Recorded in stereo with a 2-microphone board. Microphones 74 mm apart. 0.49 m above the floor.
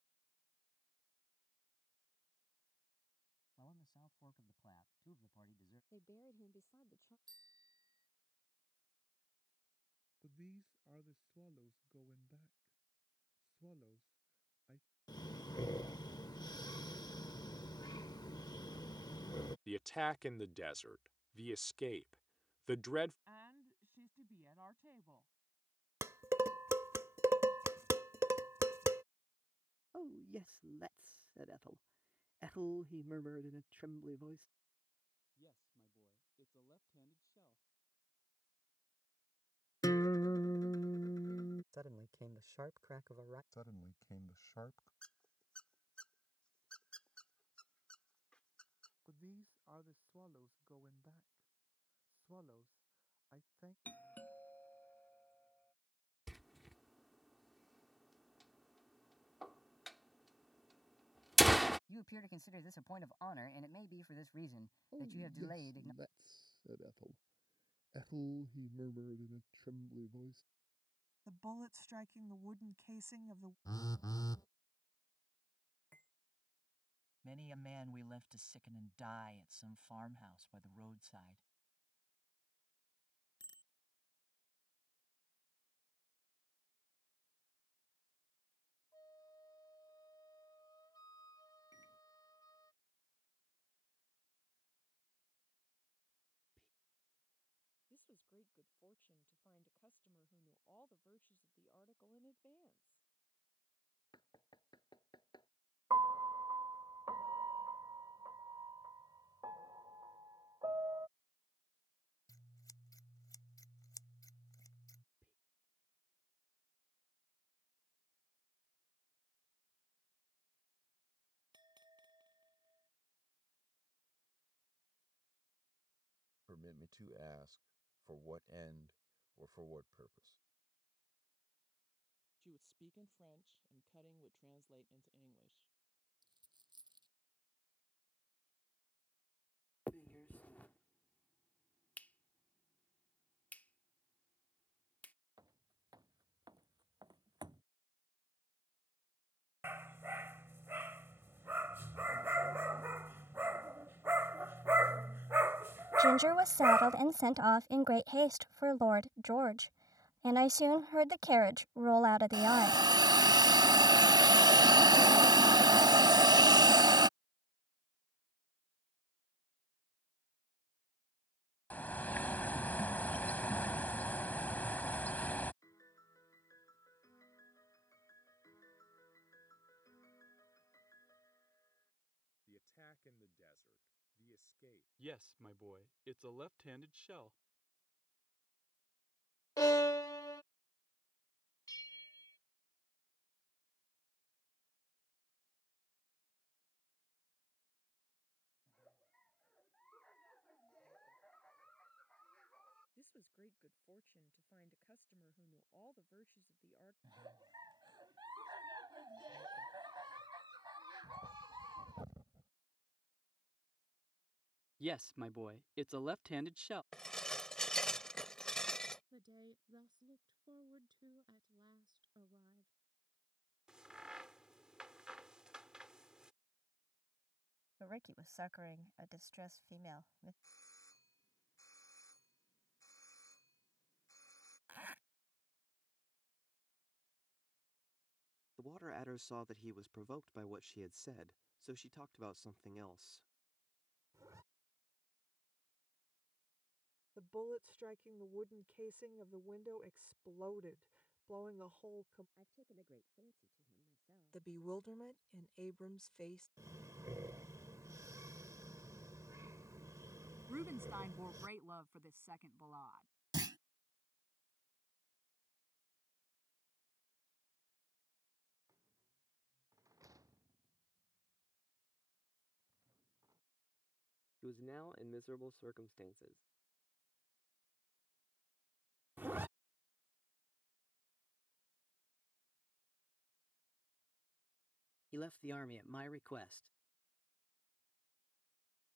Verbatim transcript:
While on the South Fork of the Platte, two of the party deserted. They buried him beside the truck. But these are the swallows going back. Swallows, I... The attack in the desert, the escape, the dread... And she's to be at our table. Oh, yes, let's, said Ethel. Ethel, he murmured in a trembly voice. Yes, my boy, it's a left-handed shelf. Suddenly came the sharp crack of a rifle. Suddenly came the sharp... But these are the swallows going back. Swallows, I thank... You appear to consider this a point of honor, and it may be for this reason oh, that you have delayed... Yes, let's, said Ethel. Ethel, he murmured in a trembly voice. The bullet striking the wooden casing of the... Many a man we left to sicken and die at some farmhouse by the roadside. This was great good fortune to find a customer who knew all the virtues of the article in advance. Permit me to ask, for what end or for what purpose? She would speak in French, and Cutting would translate into English. Fingers. Ginger was saddled and sent off in great haste for Lord George, and I soon heard the carriage roll out of the yard. The attack in the desert. The escape. Yes, my boy, it's a left-handed shell. This was great good fortune to find a customer who knew all the virtues of the art. Yes, my boy, it's a left-handed shell. The day thus looked forward to at last arrived. But Ricky was succoring a distressed female. The water adder saw that he was provoked by what she had said, so she talked about something else. The bullet striking the wooden casing of the window exploded, blowing a hole. Com- I've taken a great fancy to him myself. The bewilderment in Abram's face. Rubinstein bore great love for this second ballade. He was now in miserable circumstances. He left the army at my request.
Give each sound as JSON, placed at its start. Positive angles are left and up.
{"t": 3.6, "sound": "a man speaking", "side_deg": 70}
{"t": 5.9, "sound": "a woman speaking", "side_deg": 40}
{"t": 7.3, "sound": "a bicycle bell", "side_deg": -60}
{"t": 10.2, "sound": "a man speaking", "side_deg": -10}
{"t": 15.1, "sound": "breathing", "side_deg": 65}
{"t": 19.7, "sound": "a man speaking", "side_deg": 5}
{"t": 23.3, "sound": "a woman speaking", "side_deg": -30}
{"t": 26.0, "sound": "dishes clattering", "side_deg": -40}
{"t": 29.9, "sound": "a man speaking", "side_deg": -20}
{"t": 35.4, "sound": "a man speaking", "side_deg": 50}
{"t": 39.8, "sound": "a guitar", "side_deg": 55}
{"t": 41.7, "sound": "a man speaking", "side_deg": -50}
{"t": 43.5, "sound": "a man speaking", "side_deg": 50}
{"t": 45.0, "sound": "a squeak", "side_deg": 15}
{"t": 49.0, "sound": "a man speaking", "side_deg": -20}
{"t": 53.9, "sound": "a doorbell", "side_deg": 25}
{"t": 56.3, "sound": "a door slam", "side_deg": 0}
{"t": 61.9, "sound": "a man speaking", "side_deg": 55}
{"t": 64.9, "sound": "a man speaking", "side_deg": -75}
{"t": 71.3, "sound": "a woman speaking", "side_deg": -40}
{"t": 73.7, "sound": "a phone buzzing", "side_deg": 55}
{"t": 75.9, "sound": "cutlery clinking", "side_deg": 25}
{"t": 77.2, "sound": "a man speaking", "side_deg": -15}
{"t": 83.4, "sound": "a bicycle bell", "side_deg": 80}
{"t": 88.9, "sound": "a flute", "side_deg": 55}
{"t": 91.7, "sound": "a microwave", "side_deg": -65}
{"t": 96.6, "sound": "whispering", "side_deg": 5}
{"t": 97.9, "sound": "a woman speaking", "side_deg": 25}
{"t": 104.1, "sound": "knocking", "side_deg": 80}
{"t": 105.9, "sound": "a piano", "side_deg": -60}
{"t": 112.3, "sound": "scissors", "side_deg": 55}
{"t": 115.2, "sound": "whispering", "side_deg": -20}
{"t": 121.5, "sound": "a bell", "side_deg": -85}
{"t": 126.5, "sound": "a man speaking", "side_deg": -65}
{"t": 132.4, "sound": "a woman speaking", "side_deg": 0}
{"t": 136.2, "sound": "a dropped coin", "side_deg": -80}
{"t": 139.9, "sound": "a finger snap", "side_deg": 20}
{"t": 145.4, "sound": "footsteps", "side_deg": -60}
{"t": 149.6, "sound": "a dog barking", "side_deg": -30}
{"t": 156.0, "sound": "a woman speaking", "side_deg": -55}
{"t": 162.3, "sound": "a hiss", "side_deg": -75}
{"t": 171.7, "sound": "a bird", "side_deg": 25}
{"t": 175.6, "sound": "a piano", "side_deg": 50}
{"t": 182.5, "sound": "a man speaking", "side_deg": 40}
{"t": 185.0, "sound": "a man speaking", "side_deg": -15}
{"t": 189.6, "sound": "a violin", "side_deg": 55}
{"t": 191.7, "sound": "a bell", "side_deg": 55}
{"t": 198.7, "sound": "a giggle", "side_deg": 15}
{"t": 203.0, "sound": "a woman speaking", "side_deg": 25}
{"t": 207.0, "sound": "a giggle", "side_deg": -85}
{"t": 211.0, "sound": "breathing", "side_deg": -65}
{"t": 214.8, "sound": "a man speaking", "side_deg": -15}
{"t": 216.9, "sound": "dishes clattering", "side_deg": 10}
{"t": 219.1, "sound": "a woman speaking", "side_deg": -80}
{"t": 223.7, "sound": "a crack", "side_deg": -10}
{"t": 227.8, "sound": "a woman speaking", "side_deg": -45}
{"t": 230.4, "sound": "a doorbell", "side_deg": 50}
{"t": 234.7, "sound": "a zipper", "side_deg": -25}
{"t": 238.6, "sound": "a man speaking", "side_deg": -5}
{"t": 244.1, "sound": "a zipper", "side_deg": -50}
{"t": 247.2, "sound": "a woman speaking", "side_deg": -25}
{"t": 252.4, "sound": "a woman speaking", "side_deg": -40}
{"t": 254.3, "sound": "a woman speaking", "side_deg": 10}
{"t": 256.6, "sound": "breathing", "side_deg": -45}
{"t": 260.5, "sound": "a woman speaking", "side_deg": -30}
{"t": 263.3, "sound": "a clunk", "side_deg": -65}
{"t": 268.7, "sound": "a rattle", "side_deg": -50}
{"t": 274.4, "sound": "a man speaking", "side_deg": 20}
{"t": 279.2, "sound": "a zipper", "side_deg": -25}
{"t": 285.1, "sound": "a man speaking", "side_deg": 20}